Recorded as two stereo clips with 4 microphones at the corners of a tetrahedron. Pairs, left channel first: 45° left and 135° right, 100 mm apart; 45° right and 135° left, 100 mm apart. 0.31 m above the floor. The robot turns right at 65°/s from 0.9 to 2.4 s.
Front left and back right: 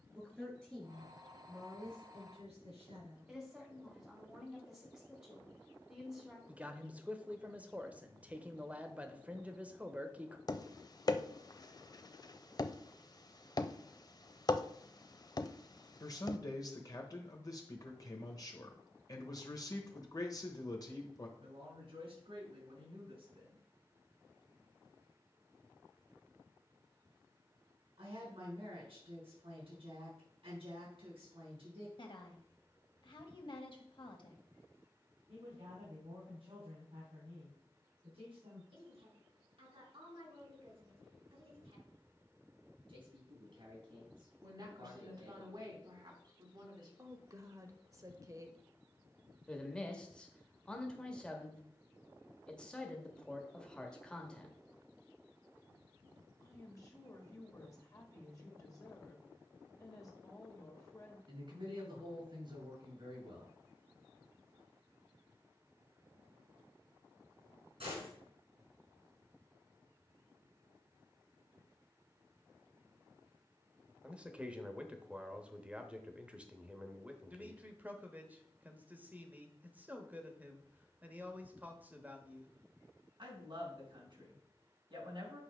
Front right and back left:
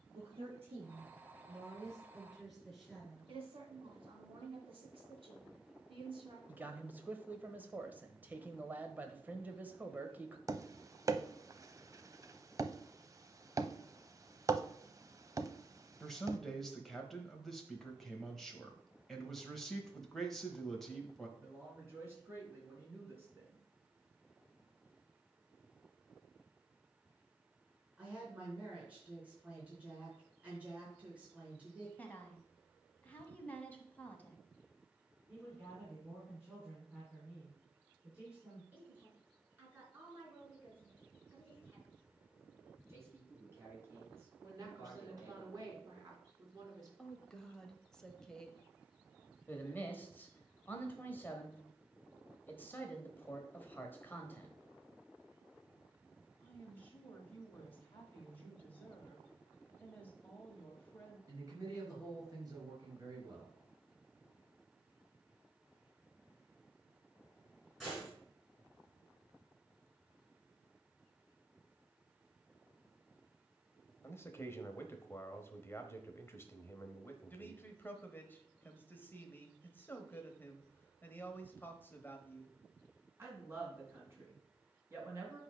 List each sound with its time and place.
0.1 s a woman speaking: 125° left, 5 m; by 3.3 s 140° right, 5 m
3.3 s a woman speaking: 145° left, 2 m
6.5 s a man speaking: 170° left, 0.9 m
10.5 s tapping: 85° left, 0.5 m
16.0 s a man speaking: 40° left, 1.1 m
21.4 s a man speaking: 160° right, 3.5 m
28.0 s a woman speaking: 150° right, 4 m
32.0 s a woman speaking: 25° left, 1.6 m
35.3 s a man speaking: 145° right, 3 m
38.7 s a woman speaking: 155° right, 4 m
42.9 s a man speaking: 160° right, 3.5 m
44.4 s a woman speaking: 175° right, 3.5 m
47.0 s a woman speaking: 125° right, 1.0 m
49.5 s a man speaking: 20° right, 1.3 m
56.4 s a woman speaking: 15° left, 1.5 m
61.3 s a man speaking: 175° right, 4 m
67.8 s a gunshot: 140° right, 4.5 m
74.0 s a man speaking: 70° right, 0.9 m
77.3 s a man speaking: 85° right, 1.0 m
83.2 s a woman speaking: 165° right, 3 m